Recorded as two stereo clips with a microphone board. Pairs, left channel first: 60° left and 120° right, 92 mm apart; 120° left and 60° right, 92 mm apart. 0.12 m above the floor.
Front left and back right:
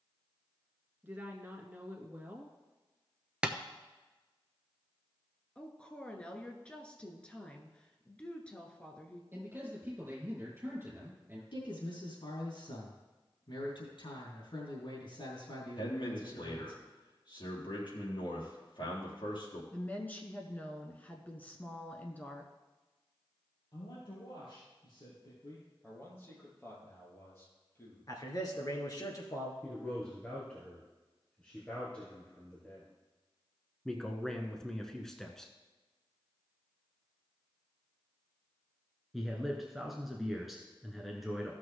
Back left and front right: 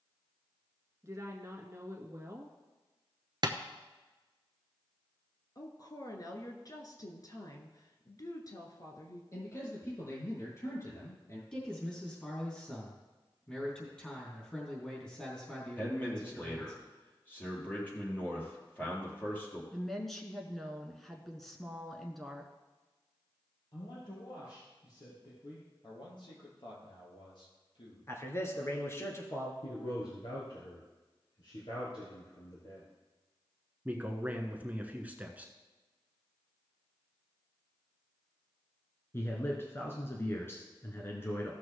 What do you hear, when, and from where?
1.0 s a woman speaking: 75° right, 1.8 m
3.4 s tapping: 45° right, 0.8 m
5.5 s a woman speaking: 130° left, 1.4 m
9.3 s a man speaking: 175° left, 4.5 m
11.5 s a man speaking: 40° left, 4 m
15.8 s a man speaking: 55° left, 3.5 m
19.7 s a woman speaking: 35° left, 1.1 m
23.7 s a man speaking: 90° left, 4 m
25.8 s a man speaking: 120° left, 4 m
28.1 s a man speaking: 75° left, 1.7 m
29.6 s a man speaking: 135° left, 2.5 m
33.9 s a man speaking: 15° right, 1.1 m
39.1 s a man speaking: 155° left, 1.3 m